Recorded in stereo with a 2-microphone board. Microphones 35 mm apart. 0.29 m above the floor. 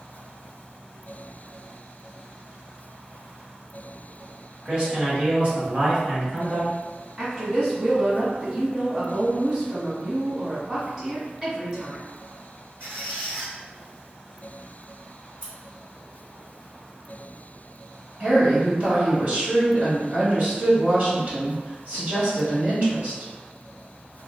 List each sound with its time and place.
4.7 s a man speaking: 25° right (ahead or behind), 1.2 m; by 6.7 s 50° right (ahead or behind), 1.8 m
7.2 s a woman speaking: 30° right (ahead or behind), 1.6 m
12.8 s a squeak: 70° right (ahead or behind), 1.6 m
15.2 s scissors: 50° right (ahead or behind), 0.9 m
18.2 s a woman speaking: 40° right (ahead or behind), 1.2 m